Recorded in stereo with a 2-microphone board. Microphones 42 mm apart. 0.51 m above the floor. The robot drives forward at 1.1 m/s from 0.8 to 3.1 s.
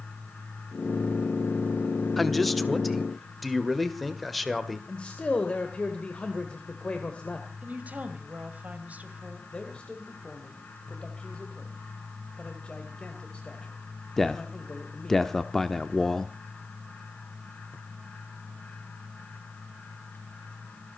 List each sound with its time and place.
2.2 s a man speaking: centre (ahead or behind), 0.7 m
4.9 s a man speaking: 25° left (ahead or behind), 2.0 m
7.6 s a woman speaking: 40° right (ahead or behind), 2 m
9.5 s a man speaking: 25° left (ahead or behind), 2 m
14.2 s a man speaking: 5° left (ahead or behind), 0.7 m